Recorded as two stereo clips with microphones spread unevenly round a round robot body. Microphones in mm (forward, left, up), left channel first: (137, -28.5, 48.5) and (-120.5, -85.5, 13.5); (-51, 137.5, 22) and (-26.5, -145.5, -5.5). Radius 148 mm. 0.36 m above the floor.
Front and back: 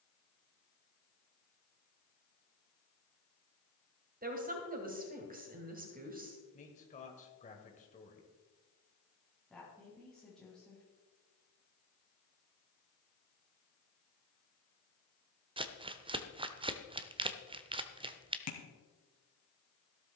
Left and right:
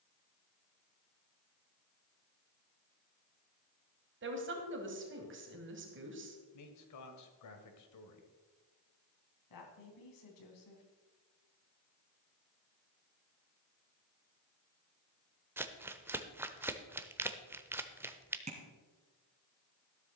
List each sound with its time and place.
4.2 s a woman speaking: 120° right, 2.5 m
6.5 s a man speaking: 80° left, 1.8 m
9.5 s a woman speaking: 105° left, 3.5 m
15.6 s crumpling: 145° right, 0.8 m
18.5 s tapping: 15° right, 2.5 m